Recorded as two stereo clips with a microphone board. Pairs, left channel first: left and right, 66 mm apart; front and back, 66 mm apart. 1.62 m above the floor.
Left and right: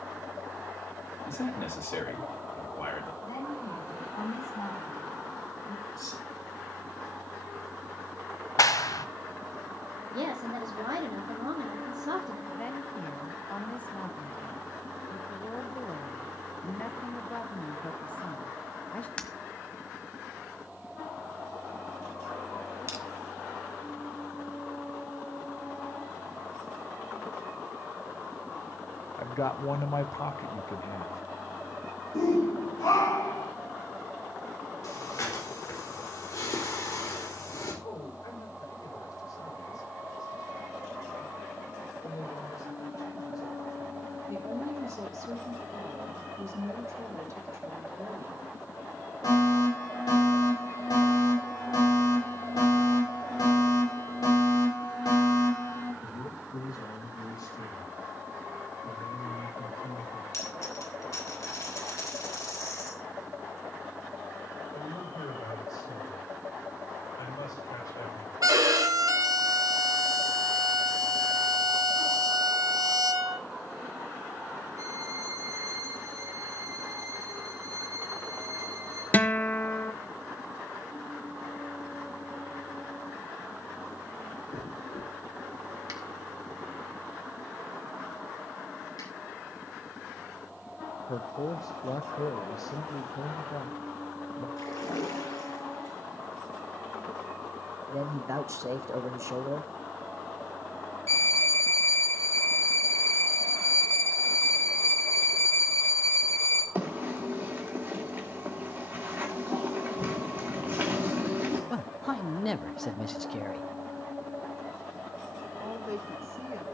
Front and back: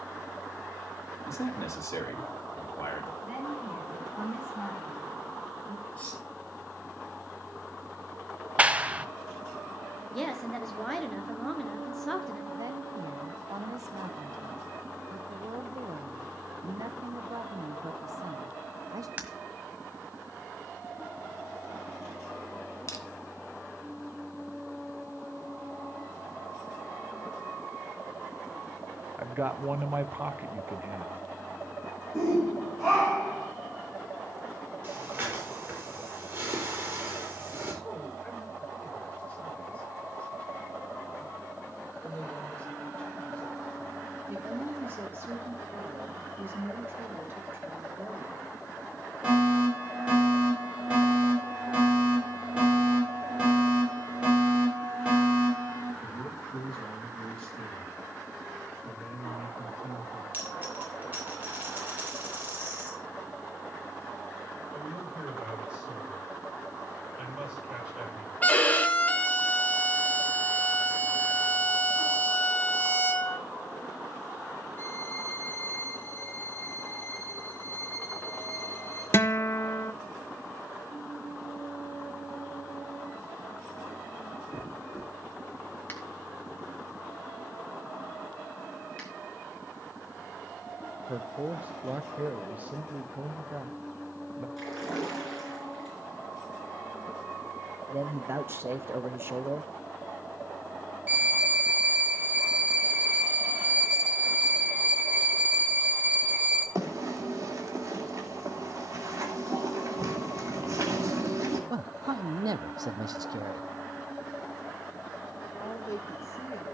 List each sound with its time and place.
1.3 s a man speaking: 45° left, 3 m
3.2 s a woman speaking: 100° left, 8.5 m
6.0 s cutlery clinking: 70° left, 6.5 m
8.6 s a clap: 115° left, 0.6 m
10.1 s a woman speaking: 85° right, 1.1 m
12.5 s a woman speaking: 160° left, 1.0 m
19.2 s breaking glass: 145° left, 1.6 m
22.9 s crushing: 40° right, 1.3 m
29.2 s a man speaking: 125° left, 0.8 m
32.1 s a shout: 95° left, 7 m
34.8 s breathing: 120° left, 4.5 m
37.8 s a man speaking: 75° left, 7 m
44.3 s a woman speaking: 125° right, 3 m
49.2 s a fire alarm: 105° left, 7 m
56.0 s a man speaking: 90° left, 9.5 m
60.3 s a dropped coin: 120° left, 3.5 m
64.7 s a man speaking: 100° left, 9 m
68.4 s a violin: 65° right, 1.2 m
74.8 s a violin: 60° right, 4.5 m
79.1 s a guitar: 35° left, 0.7 m
84.5 s a dropped coin: 85° left, 8 m
85.9 s a finger snap: 60° right, 2 m
89.0 s a finger snap: 75° left, 10 m
91.1 s a man speaking: 115° left, 0.6 m
94.6 s a splash: 90° left, 5.5 m
97.9 s a man speaking: 125° right, 0.9 m
101.1 s a violin: 120° left, 0.9 m
106.8 s a bird: 145° right, 2.5 m
111.7 s a man speaking: 175° left, 0.6 m
115.6 s a woman speaking: 45° right, 2 m